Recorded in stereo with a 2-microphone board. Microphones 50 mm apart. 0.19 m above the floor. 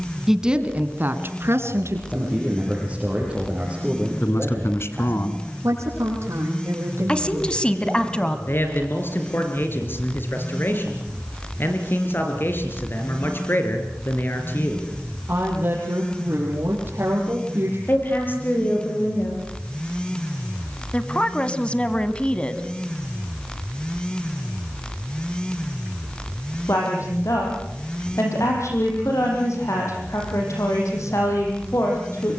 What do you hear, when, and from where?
0.3 s a woman speaking: 5° right (ahead or behind), 1.7 m; by 2.0 s 65° right (ahead or behind), 3 m
2.1 s a man speaking: 15° right (ahead or behind), 6.5 m
4.2 s a man speaking: 55° left (ahead or behind), 2.0 m
5.6 s a woman speaking: 65° right (ahead or behind), 7.5 m
7.1 s a woman speaking: 20° left (ahead or behind), 1.6 m
8.5 s a man speaking: 45° left (ahead or behind), 4 m
15.3 s a woman speaking: 50° right (ahead or behind), 6 m
17.9 s a woman speaking: 40° left (ahead or behind), 5.5 m
20.9 s a woman speaking: 20° left (ahead or behind), 1.3 m
26.7 s a woman speaking: 75° left (ahead or behind), 8 m